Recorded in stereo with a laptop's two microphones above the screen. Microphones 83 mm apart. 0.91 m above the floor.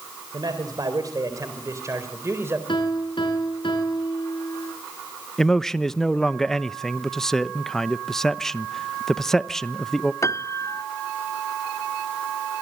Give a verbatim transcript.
the methods by which they attempt to discharge the duties of... Emotion is no longer anything but a certain kind of perception, the perception of the...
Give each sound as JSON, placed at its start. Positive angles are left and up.
{"t": 0.3, "sound": "a man speaking", "side_deg": -55, "distance_m": 3.5}
{"t": 2.7, "sound": "a piano", "side_deg": 70, "distance_m": 7.0}
{"t": 5.4, "sound": "a man speaking", "side_deg": 5, "distance_m": 0.9}
{"t": 10.2, "sound": "a piano", "side_deg": 35, "distance_m": 0.9}